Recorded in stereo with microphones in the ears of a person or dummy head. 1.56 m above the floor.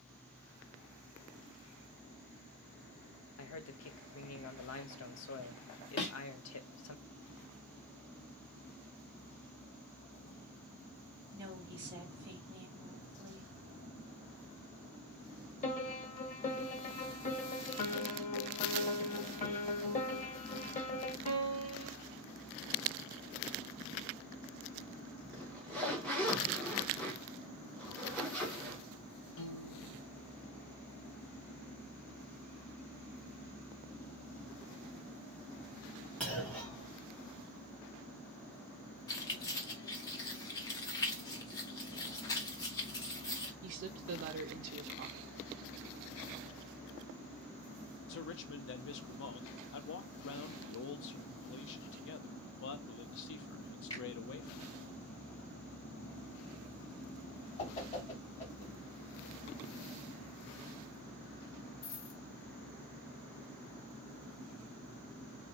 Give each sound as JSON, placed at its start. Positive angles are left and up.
{"t": 3.4, "sound": "a man speaking", "side_deg": 75, "distance_m": 0.7}
{"t": 6.0, "sound": "a thud", "side_deg": 50, "distance_m": 1.7}
{"t": 11.3, "sound": "a woman speaking", "side_deg": -15, "distance_m": 1.6}
{"t": 15.6, "sound": "a piano", "side_deg": 40, "distance_m": 1.4}
{"t": 21.2, "sound": "a piano", "side_deg": 30, "distance_m": 1.8}
{"t": 25.3, "sound": "a zipper", "side_deg": 5, "distance_m": 1.6}
{"t": 29.4, "sound": "a piano", "side_deg": 70, "distance_m": 1.0}
{"t": 36.2, "sound": "a clunk", "side_deg": 5, "distance_m": 2.0}
{"t": 39.1, "sound": "keys jangling", "side_deg": 20, "distance_m": 0.7}
{"t": 43.6, "sound": "a woman speaking", "side_deg": -55, "distance_m": 0.6}
{"t": 48.1, "sound": "a man speaking", "side_deg": 60, "distance_m": 0.7}
{"t": 53.9, "sound": "a finger snap", "side_deg": 30, "distance_m": 2.5}
{"t": 57.6, "sound": "a whoosh", "side_deg": 35, "distance_m": 1.5}
{"t": 61.8, "sound": "a dropped coin", "side_deg": 50, "distance_m": 3.0}